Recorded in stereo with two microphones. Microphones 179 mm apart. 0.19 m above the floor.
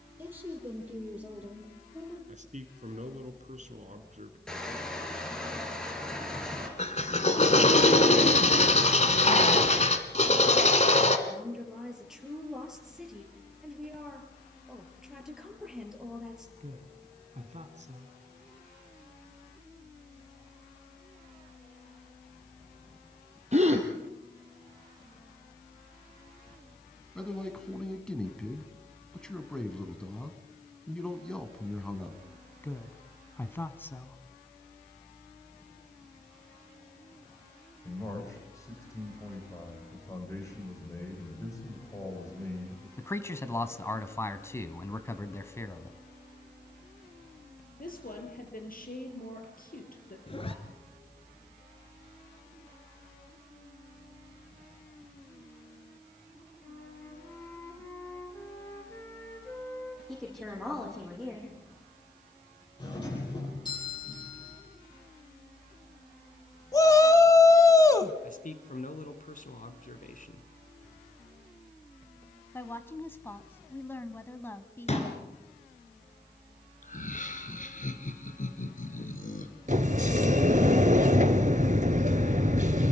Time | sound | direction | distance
0.2 | a woman speaking | 10° right (ahead or behind) | 6 m
2.3 | a man speaking | 45° right (ahead or behind) | 1.9 m
4.5 | crushing | 5° left (ahead or behind) | 4 m
6.8 | a drill | 40° left (ahead or behind) | 1.6 m
11.3 | a woman speaking | 5° right (ahead or behind) | 4 m
16.6 | a woman speaking | 40° right (ahead or behind) | 2 m
23.5 | a gasp | 40° right (ahead or behind) | 2.5 m
27.1 | a man speaking | 5° left (ahead or behind) | 1.7 m
32.6 | a woman speaking | 10° left (ahead or behind) | 1.4 m
37.8 | a man speaking | 20° left (ahead or behind) | 9.5 m
43.0 | a man speaking | 15° left (ahead or behind) | 1.2 m
47.8 | a woman speaking | 55° left (ahead or behind) | 4.5 m
50.3 | a zipper | 30° left (ahead or behind) | 2 m
56.6 | a flute | 10° left (ahead or behind) | 3.5 m
60.1 | a woman speaking | centre (ahead or behind) | 10 m
62.8 | a doorbell | 25° left (ahead or behind) | 9.5 m
66.7 | a shout | 20° left (ahead or behind) | 1.0 m
68.2 | a man speaking | 50° left (ahead or behind) | 1.6 m
72.5 | a woman speaking | 15° left (ahead or behind) | 1.0 m
74.9 | a pop | 35° left (ahead or behind) | 3 m
76.8 | laughter | 45° left (ahead or behind) | 3 m
79.7 | a sliding door | 45° right (ahead or behind) | 1.0 m